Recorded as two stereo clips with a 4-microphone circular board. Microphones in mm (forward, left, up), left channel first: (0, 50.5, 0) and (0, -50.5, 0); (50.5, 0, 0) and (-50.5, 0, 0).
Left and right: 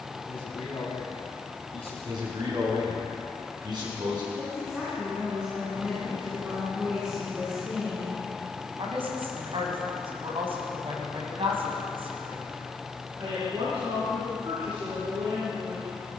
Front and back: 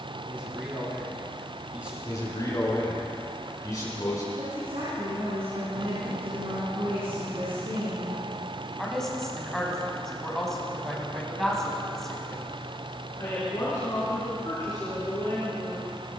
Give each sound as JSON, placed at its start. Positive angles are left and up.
{"t": 0.3, "sound": "a man speaking", "azimuth_deg": 105, "distance_m": 3.5}
{"t": 2.0, "sound": "a man speaking", "azimuth_deg": -50, "distance_m": 4.5}
{"t": 4.3, "sound": "a woman speaking", "azimuth_deg": -170, "distance_m": 4.0}
{"t": 8.8, "sound": "a woman speaking", "azimuth_deg": -85, "distance_m": 3.0}
{"t": 13.2, "sound": "a woman speaking", "azimuth_deg": -55, "distance_m": 4.5}